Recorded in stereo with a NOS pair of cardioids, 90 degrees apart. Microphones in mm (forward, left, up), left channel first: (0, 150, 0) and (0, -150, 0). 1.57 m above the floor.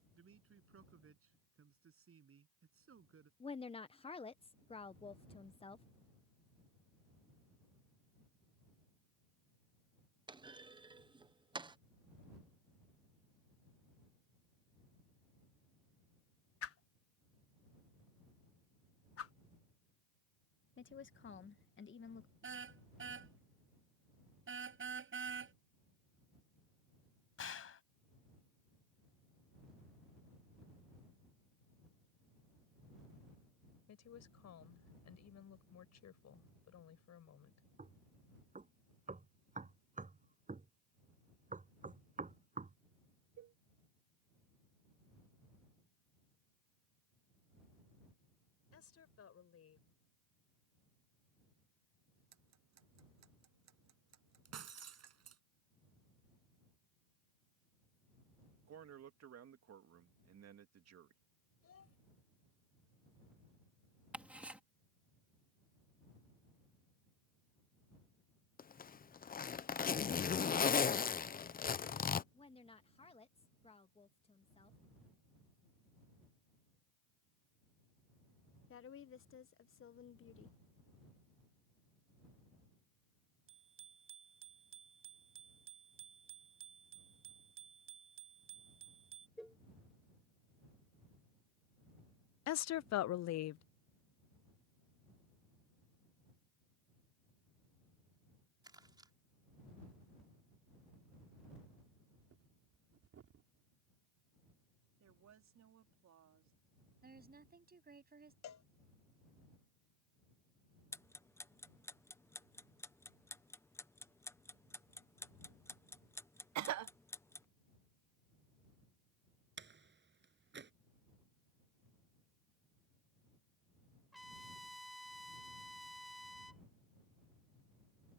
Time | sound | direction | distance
0.1 | a man speaking | 45° right | ?
3.4 | a woman speaking | 20° left | ?
10.3 | a clunk | 15° right | ?
16.6 | a whoosh | 50° left | ?
20.8 | a woman speaking | 40° left | ?
22.4 | a car horn | 40° right | ?
27.4 | a gunshot | 50° left | ?
33.9 | a woman speaking | 60° left | ?
37.8 | knocking | 25° right | ?
43.4 | a cowbell | 60° right | ?
48.7 | a woman speaking | 55° left | ?
52.3 | ticking | 60° right | ?
54.5 | breaking glass | 60° right | ?
58.7 | a man speaking | 55° right | ?
61.6 | a child speaking | 50° left | ?
64.1 | ticking | 5° right | ?
68.6 | a zipper | 30° left | ?
72.3 | a woman speaking | 20° left | ?
78.7 | a woman speaking | 45° left | ?
83.5 | a bicycle bell | 45° right | ?
89.4 | a cowbell | straight ahead | ?
92.5 | a woman speaking | 60° left | ?
98.6 | crumpling | 15° right | ?
102.1 | breathing | 50° right | ?
105.0 | a woman speaking | 65° right | ?
107.0 | a woman speaking | 30° right | ?
108.4 | a cowbell | 65° left | ?
110.9 | ticking | 10° left | ?
116.5 | a cough | 65° right | ?
119.6 | a door slam | 35° right | ?
124.1 | a trumpet | straight ahead | ?